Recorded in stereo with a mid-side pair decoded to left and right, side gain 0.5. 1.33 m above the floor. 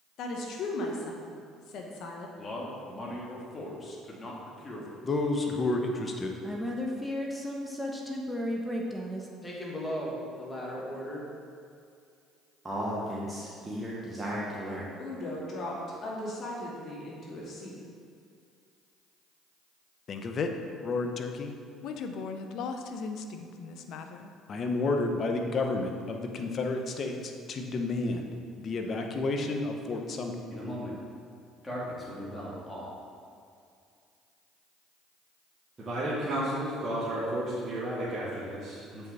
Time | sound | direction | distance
0.2 | a woman speaking | 65° left | 1.4 m
2.4 | a man speaking | 30° left | 1.9 m
5.0 | a man speaking | 25° left | 0.9 m
6.4 | a woman speaking | 5° left | 1.0 m
9.4 | a woman speaking | 15° left | 2 m
12.7 | a man speaking | 20° right | 1.3 m
15.0 | a woman speaking | 50° left | 2.5 m
20.1 | a man speaking | 45° left | 0.7 m
21.8 | a woman speaking | 70° left | 0.6 m
24.5 | a man speaking | 45° left | 0.9 m
30.5 | a man speaking | 20° left | 2.5 m
35.8 | a man speaking | 35° right | 1.7 m